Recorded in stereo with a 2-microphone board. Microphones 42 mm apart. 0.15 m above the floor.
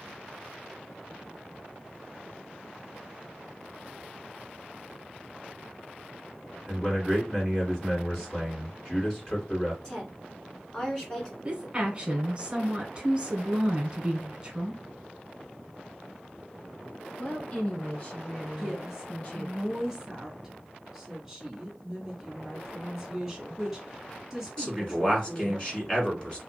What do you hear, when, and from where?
6.7 s a man speaking: 20° left (ahead or behind), 1.8 m
9.8 s a woman speaking: 20° left (ahead or behind), 1.6 m
11.4 s a woman speaking: 25° right (ahead or behind), 1.1 m
17.2 s a woman speaking: 45° left (ahead or behind), 1.6 m
18.6 s a woman speaking: 5° left (ahead or behind), 1.8 m
24.6 s a man speaking: 25° left (ahead or behind), 1.3 m